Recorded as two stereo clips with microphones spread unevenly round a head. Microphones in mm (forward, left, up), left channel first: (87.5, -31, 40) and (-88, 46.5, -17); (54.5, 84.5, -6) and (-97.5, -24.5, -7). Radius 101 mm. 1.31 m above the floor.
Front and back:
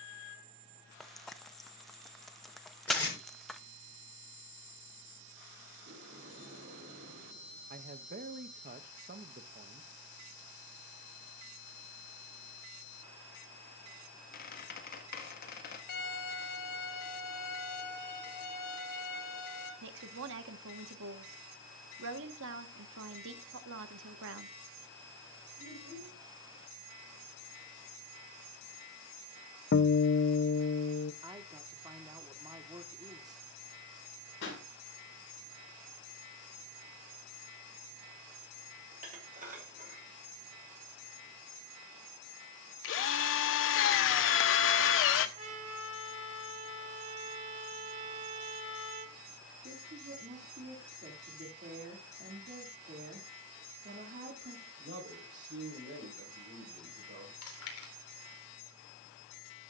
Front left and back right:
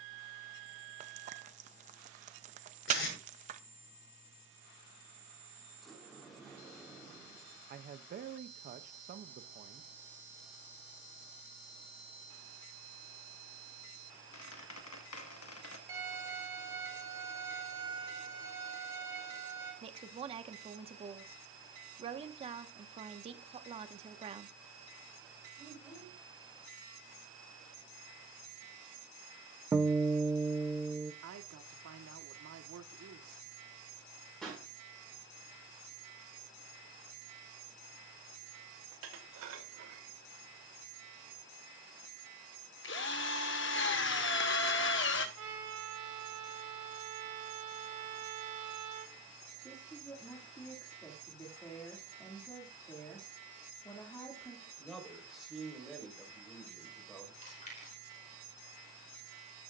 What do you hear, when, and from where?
1.0 s frying: 100° right, 0.6 m
2.9 s tape being pulled: 55° left, 6.5 m
5.8 s a sliding door: 125° left, 3 m
7.7 s a man speaking: 175° left, 0.6 m
14.3 s a squeak: 15° left, 1.8 m
15.9 s a violin: 70° right, 3 m
19.8 s a woman speaking: 155° left, 1.4 m
25.6 s a child speaking: 135° left, 6 m
29.7 s a guitar: 65° right, 0.6 m
31.2 s a man speaking: 140° right, 1.5 m
34.4 s a pop: 50° right, 5.5 m
38.9 s dishes clattering: 150° right, 3 m
42.8 s a drill: 5° left, 1.1 m
45.4 s a trumpet: 150° right, 3.5 m
49.6 s a woman speaking: 110° left, 2.5 m
54.8 s a man speaking: 125° left, 5 m
57.4 s chewing: 25° right, 4.5 m